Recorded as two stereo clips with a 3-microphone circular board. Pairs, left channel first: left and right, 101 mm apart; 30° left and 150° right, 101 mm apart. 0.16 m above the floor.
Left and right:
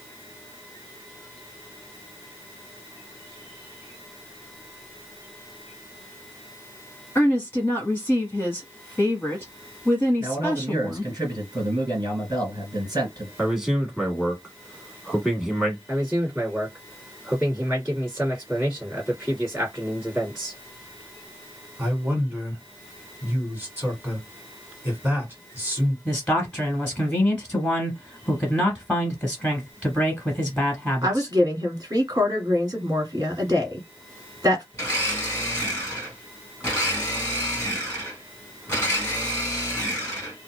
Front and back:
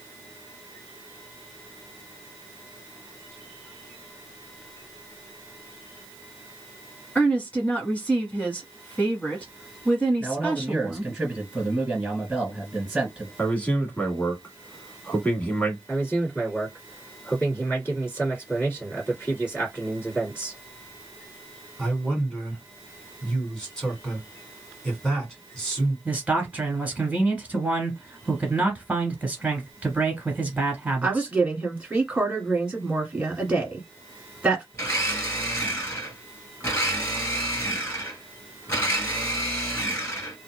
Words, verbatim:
Ernest did not receive his favorite with any now, special one. Now all the mirrors contributed for the Muganyama bell have been sent to... I resumed my work, hoping he might... I resumed my work, hoping he might give me some explanation of the previous afternoon's events. I wonder, mused Zorka, if that is soon... This doctrine was convenient to one who could not find the strength to break with his bad habits. I was giving him three-quarter grains of morphia a day. That...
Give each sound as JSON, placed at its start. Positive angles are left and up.
{"t": 7.2, "sound": "a woman speaking", "azimuth_deg": 75, "distance_m": 1.3}
{"t": 10.2, "sound": "a man speaking", "azimuth_deg": -70, "distance_m": 2.0}
{"t": 13.4, "sound": "a man speaking", "azimuth_deg": -15, "distance_m": 1.0}
{"t": 15.9, "sound": "a man speaking", "azimuth_deg": -15, "distance_m": 1.6}
{"t": 21.8, "sound": "a man speaking", "azimuth_deg": -50, "distance_m": 1.8}
{"t": 26.1, "sound": "a man speaking", "azimuth_deg": 160, "distance_m": 1.0}
{"t": 31.0, "sound": "a woman speaking", "azimuth_deg": -80, "distance_m": 1.4}
{"t": 34.7, "sound": "a blender", "azimuth_deg": 55, "distance_m": 1.8}